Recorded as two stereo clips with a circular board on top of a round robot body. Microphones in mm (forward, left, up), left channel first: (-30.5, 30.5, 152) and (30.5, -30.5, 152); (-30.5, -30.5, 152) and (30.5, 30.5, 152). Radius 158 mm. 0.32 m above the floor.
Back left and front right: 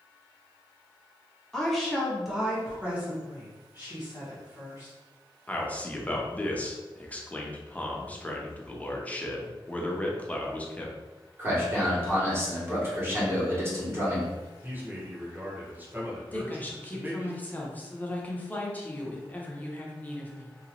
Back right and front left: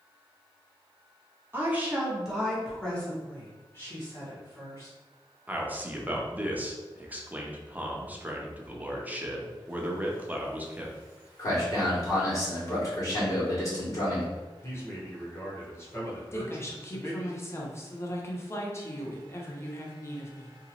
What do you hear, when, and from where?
1.5 s a woman speaking: 60° left, 1.4 m; by 4.9 s 100° right, 2 m
5.5 s a man speaking: 85° left, 0.8 m
11.4 s a man speaking: 100° right, 1.9 m
14.6 s a man speaking: 100° right, 1.3 m
16.3 s a woman speaking: 165° right, 1.0 m